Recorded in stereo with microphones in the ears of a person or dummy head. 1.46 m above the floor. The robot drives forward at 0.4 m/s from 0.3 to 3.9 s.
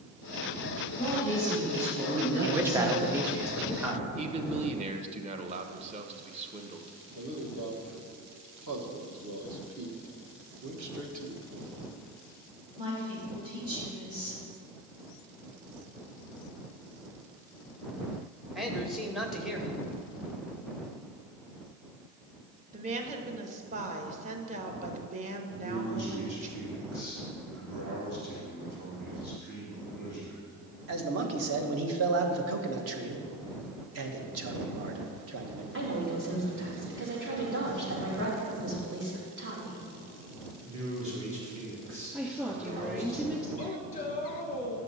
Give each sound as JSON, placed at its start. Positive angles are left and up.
{"t": 1.0, "sound": "a woman speaking", "side_deg": 20, "distance_m": 3.5}
{"t": 2.4, "sound": "a man speaking", "side_deg": -15, "distance_m": 0.5}
{"t": 4.2, "sound": "a man speaking", "side_deg": -40, "distance_m": 0.8}
{"t": 7.2, "sound": "a man speaking", "side_deg": -80, "distance_m": 1.3}
{"t": 12.8, "sound": "a woman speaking", "side_deg": -20, "distance_m": 2.5}
{"t": 18.6, "sound": "a man speaking", "side_deg": 0, "distance_m": 0.9}
{"t": 22.7, "sound": "a woman speaking", "side_deg": -40, "distance_m": 1.1}
{"t": 25.5, "sound": "a man speaking", "side_deg": -50, "distance_m": 2.5}
{"t": 30.9, "sound": "a man speaking", "side_deg": -75, "distance_m": 1.1}
{"t": 35.7, "sound": "a woman speaking", "side_deg": -60, "distance_m": 3.0}
{"t": 40.6, "sound": "a man speaking", "side_deg": -30, "distance_m": 3.5}
{"t": 42.1, "sound": "a woman speaking", "side_deg": -5, "distance_m": 1.2}
{"t": 43.6, "sound": "a woman speaking", "side_deg": 35, "distance_m": 1.2}